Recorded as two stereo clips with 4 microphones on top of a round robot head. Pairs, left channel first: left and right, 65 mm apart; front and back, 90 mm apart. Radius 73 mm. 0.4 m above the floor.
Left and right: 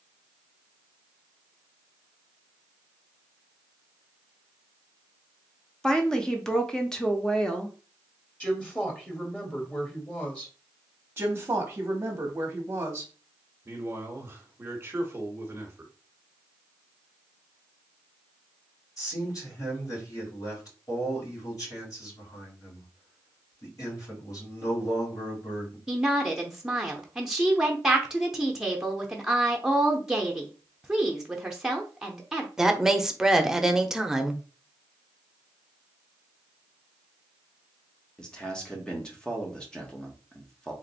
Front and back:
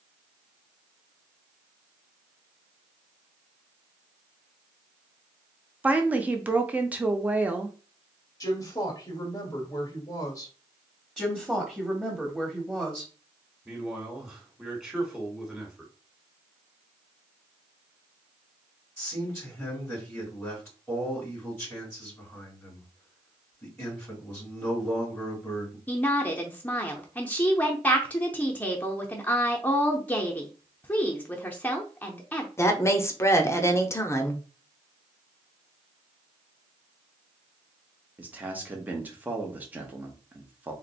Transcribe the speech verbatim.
Finally, he broke into a wail. Jim thought he remembered where he was. Jim thought he remembered where he was. Meanwhile, we are cheerful with an effort. It seemed to him that he had left all evil chances behind him. The infant was no longer a burden. He nodded and smiled, and she went back to the tea table with an eye all gaiety, pleased with herself and everyone. That may spread at any time. His task had been to follow this gentleman and follow.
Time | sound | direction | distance
5.8 | a woman speaking | 150° left | 0.8 m
8.4 | a woman speaking | 30° left | 1.9 m
11.2 | a woman speaking | 105° right | 1.2 m
13.7 | a man speaking | 110° right | 1.6 m
19.0 | a man speaking | 70° left | 3 m
25.9 | a woman speaking | 25° right | 0.7 m
32.6 | a woman speaking | 15° right | 0.8 m
38.2 | a man speaking | 145° left | 0.9 m